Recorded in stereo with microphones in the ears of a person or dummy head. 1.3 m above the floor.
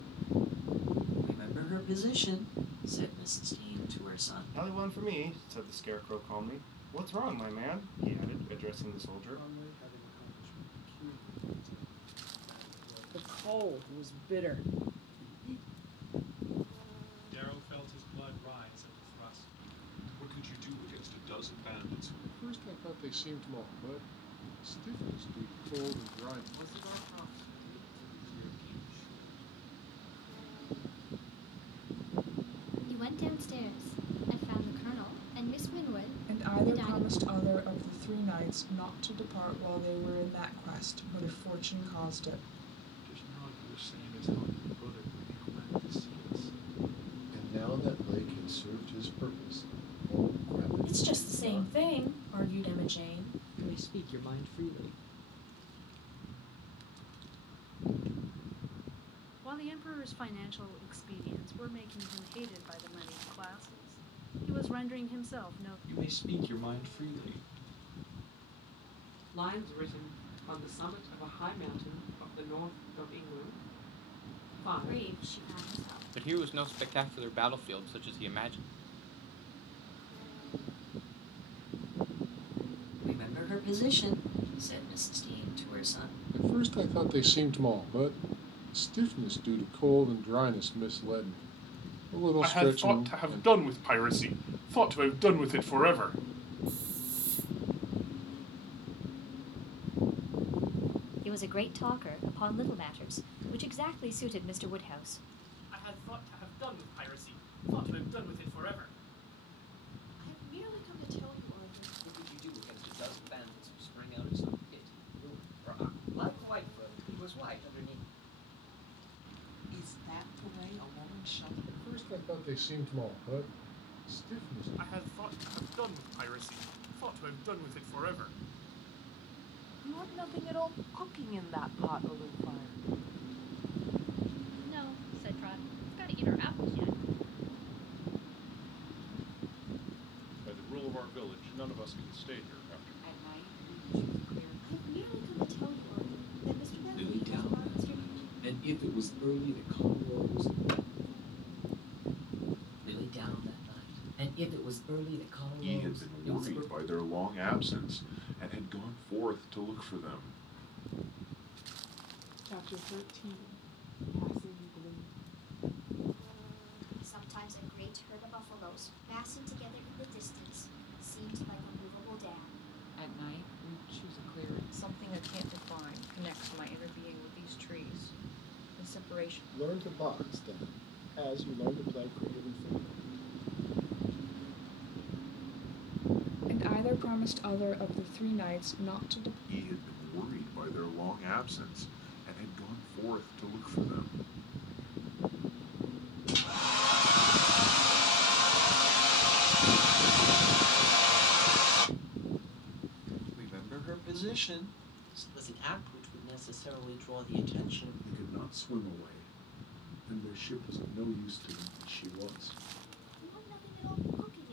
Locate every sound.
1.2 s a man speaking: 75° left (ahead or behind), 2 m
4.5 s a man speaking: 35° right (ahead or behind), 1.2 m
9.3 s a man speaking: 80° left, 2.5 m
13.1 s a woman speaking: 45° right (ahead or behind), 0.5 m
15.2 s breathing: 25° left (ahead or behind), 2 m
17.3 s a man speaking: 80° left, 3.5 m
20.2 s a man speaking: 55° left (ahead or behind), 4 m
22.2 s a man speaking: 5° right (ahead or behind), 0.6 m
26.5 s a man speaking: 65° left (ahead or behind), 2.5 m
32.9 s a woman speaking: 65° left (ahead or behind), 1.0 m
36.3 s a woman speaking: 70° right (ahead or behind), 0.8 m
43.0 s a man speaking: centre (ahead or behind), 1.5 m
47.3 s a man speaking: 25° left (ahead or behind), 2.5 m
50.9 s a woman speaking: 65° left (ahead or behind), 2 m
53.6 s a man speaking: 70° left (ahead or behind), 0.6 m
59.4 s a woman speaking: centre (ahead or behind), 0.6 m
65.9 s a man speaking: 45° left (ahead or behind), 3 m
69.3 s a woman speaking: 55° left (ahead or behind), 1.5 m
74.8 s a woman speaking: 60° left (ahead or behind), 2 m
76.2 s a man speaking: 35° right (ahead or behind), 0.6 m
83.0 s a man speaking: 55° left (ahead or behind), 3.5 m
86.3 s a man speaking: 25° right (ahead or behind), 0.6 m
92.4 s a man speaking: centre (ahead or behind), 1.2 m
96.7 s a hiss: 10° right (ahead or behind), 1.4 m
101.2 s a woman speaking: 40° left (ahead or behind), 0.6 m
105.7 s a man speaking: 75° left (ahead or behind), 2.5 m
110.2 s a woman speaking: 75° left (ahead or behind), 3.5 m
112.0 s a man speaking: 55° left (ahead or behind), 2.5 m
116.1 s a man speaking: 80° left, 2.0 m
119.7 s a woman speaking: 60° left (ahead or behind), 4 m
121.7 s a man speaking: 15° right (ahead or behind), 2.5 m
124.8 s a man speaking: 60° right (ahead or behind), 0.7 m
129.8 s a woman speaking: centre (ahead or behind), 0.6 m
134.7 s a woman speaking: 40° right (ahead or behind), 0.5 m
140.4 s a man speaking: 5° left (ahead or behind), 0.9 m
143.0 s a woman speaking: 75° left (ahead or behind), 3.5 m
144.6 s a woman speaking: 80° left, 3 m
146.9 s a man speaking: 65° left (ahead or behind), 1.5 m
150.7 s a clap: 55° left (ahead or behind), 3.5 m
152.8 s a man speaking: 15° right (ahead or behind), 1.7 m
155.6 s a man speaking: 5° left (ahead or behind), 1.3 m
162.5 s a woman speaking: 25° left (ahead or behind), 0.6 m
167.0 s a woman speaking: 80° left, 3 m
173.0 s a woman speaking: 25° left (ahead or behind), 0.9 m
174.7 s a woman speaking: 45° left (ahead or behind), 0.9 m
179.5 s a man speaking: 25° left (ahead or behind), 1.0 m
186.5 s a woman speaking: 45° left (ahead or behind), 0.7 m
189.5 s a man speaking: 55° left (ahead or behind), 0.8 m
196.3 s a hair dryer: 90° left, 1.6 m
203.4 s a man speaking: 5° right (ahead or behind), 1.5 m
205.3 s a woman speaking: 50° left (ahead or behind), 1.8 m
208.0 s a man speaking: 65° left (ahead or behind), 1.5 m
213.2 s a woman speaking: 50° left (ahead or behind), 2.5 m